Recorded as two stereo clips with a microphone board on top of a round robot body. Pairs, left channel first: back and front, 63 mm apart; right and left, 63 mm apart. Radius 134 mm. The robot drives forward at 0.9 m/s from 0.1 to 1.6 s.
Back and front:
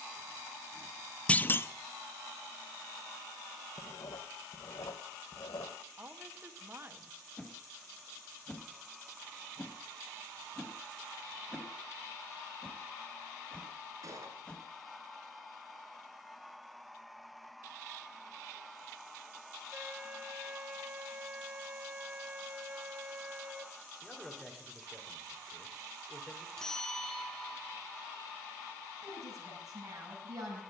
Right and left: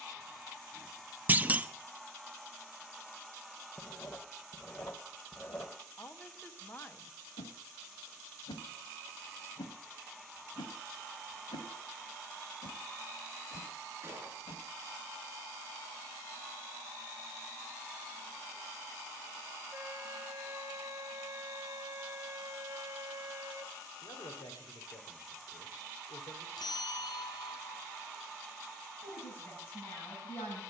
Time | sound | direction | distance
1.3 | a clunk | 125° left | 0.8 m
3.8 | writing | 160° right | 0.7 m
6.0 | a woman speaking | 40° right | 1.5 m
7.4 | a whoosh | 105° right | 1.1 m
14.0 | a gunshot | 30° left | 4 m
19.7 | a flute | 55° left | 1.6 m
24.0 | a man speaking | 90° right | 3 m
26.6 | a bell | 100° right | 0.6 m
29.0 | a woman speaking | 35° right | 8.5 m